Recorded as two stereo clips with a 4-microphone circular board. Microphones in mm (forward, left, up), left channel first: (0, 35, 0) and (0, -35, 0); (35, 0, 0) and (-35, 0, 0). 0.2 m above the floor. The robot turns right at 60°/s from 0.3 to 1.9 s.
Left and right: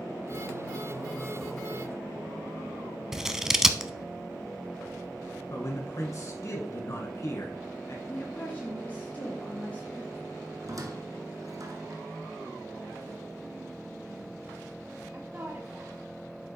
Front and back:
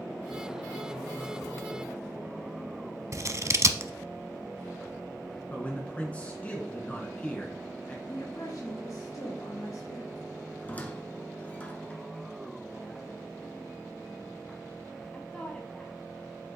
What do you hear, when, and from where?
3.1 s scissors: 170° right, 0.6 m
5.5 s a man speaking: 70° left, 1.8 m
8.1 s a woman speaking: 25° left, 2.5 m
10.6 s a squeak: 65° right, 1.3 m
15.1 s a woman speaking: 65° right, 1.3 m